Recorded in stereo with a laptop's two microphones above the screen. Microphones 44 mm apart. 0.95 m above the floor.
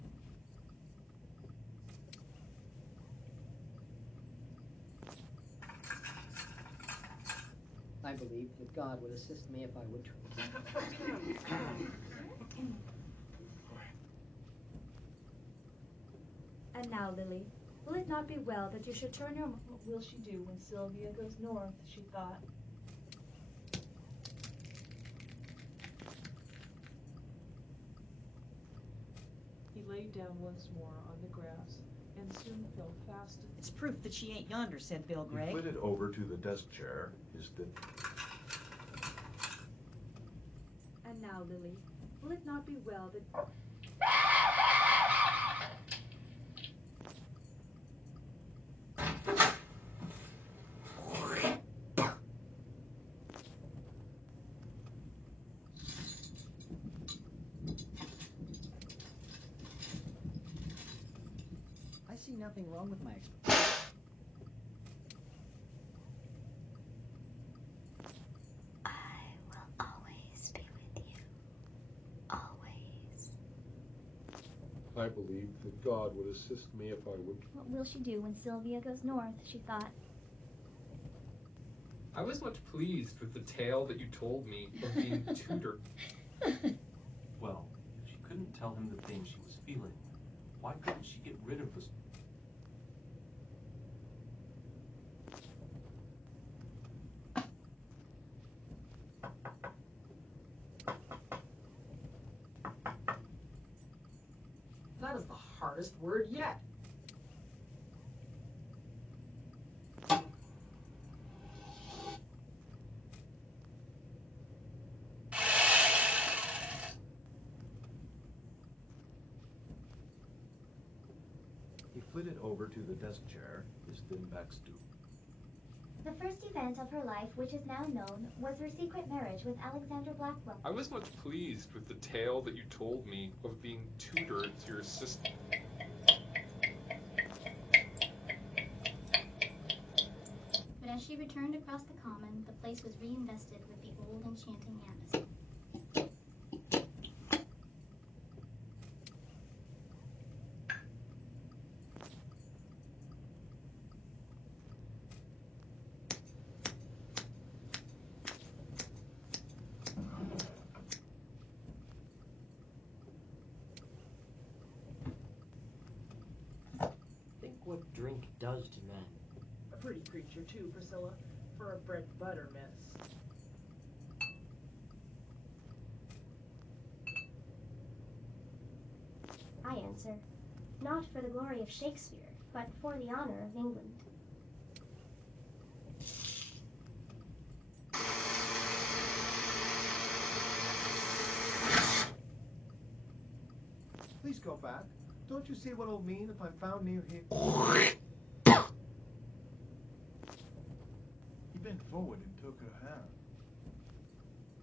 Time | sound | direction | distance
5.6 | a dropped coin | 55° left (ahead or behind) | 1.4 m
8.0 | a man speaking | 30° left (ahead or behind) | 1.3 m
10.2 | throat clearing | 45° left (ahead or behind) | 1.1 m
16.7 | a woman speaking | 55° left (ahead or behind) | 1.1 m
19.6 | a woman speaking | 5° left (ahead or behind) | 1.9 m
23.7 | crushing | centre (ahead or behind) | 0.9 m
29.8 | a woman speaking | 5° right (ahead or behind) | 1.2 m
33.6 | a man speaking | centre (ahead or behind) | 0.8 m
35.3 | a man speaking | 45° left (ahead or behind) | 0.8 m
37.8 | a dropped coin | 5° right (ahead or behind) | 1.3 m
41.0 | a woman speaking | 25° left (ahead or behind) | 2 m
43.3 | a scream | 30° right (ahead or behind) | 1.4 m
49.0 | a dog barking | 45° right (ahead or behind) | 1.0 m
51.0 | throat clearing | 55° right (ahead or behind) | 0.8 m
55.7 | cutlery clinking | 30° right (ahead or behind) | 1.4 m
62.1 | a man speaking | 25° right (ahead or behind) | 0.6 m
63.5 | a crack | 5° left (ahead or behind) | 1.1 m
68.8 | whispering | 50° left (ahead or behind) | 1.2 m
75.0 | a man speaking | 40° left (ahead or behind) | 1.5 m
77.5 | a woman speaking | 35° right (ahead or behind) | 0.6 m
82.2 | a man speaking | 25° left (ahead or behind) | 2.5 m
84.7 | a giggle | 25° right (ahead or behind) | 0.5 m
87.4 | a man speaking | 35° left (ahead or behind) | 2.5 m
90.9 | chopping | 25° left (ahead or behind) | 2.5 m
97.3 | a splash | 25° left (ahead or behind) | 0.6 m
99.2 | knocking | 65° right (ahead or behind) | 1.2 m
105.0 | a woman speaking | 10° right (ahead or behind) | 1.8 m
110.1 | a thud | 5° left (ahead or behind) | 1.4 m
115.3 | sawing | 25° right (ahead or behind) | 0.8 m
121.9 | a man speaking | 25° right (ahead or behind) | 0.6 m
126.0 | a woman speaking | 35° right (ahead or behind) | 1.8 m
130.6 | a man speaking | 5° right (ahead or behind) | 1.1 m
134.2 | dripping | centre (ahead or behind) | 1.9 m
140.8 | a woman speaking | 5° left (ahead or behind) | 2.5 m
145.1 | ticking | 75° left (ahead or behind) | 0.8 m
150.7 | tapping | 15° right (ahead or behind) | 1.3 m
156.1 | scissors | 20° left (ahead or behind) | 1.0 m
160.0 | a drawer | 35° left (ahead or behind) | 1.1 m
165.1 | a thud | 45° left (ahead or behind) | 1.1 m
167.4 | a man speaking | 45° right (ahead or behind) | 1.1 m
169.7 | a woman speaking | 15° left (ahead or behind) | 1.9 m
174.2 | a clink | 30° left (ahead or behind) | 2.5 m
179.6 | a woman speaking | 5° left (ahead or behind) | 0.9 m
186.0 | a dropped coin | 40° left (ahead or behind) | 1.2 m
187.9 | a buzzer | 15° left (ahead or behind) | 2 m
194.2 | a man speaking | 15° left (ahead or behind) | 1.1 m
197.3 | throat clearing | 35° left (ahead or behind) | 0.5 m
201.5 | a man speaking | 40° left (ahead or behind) | 1.1 m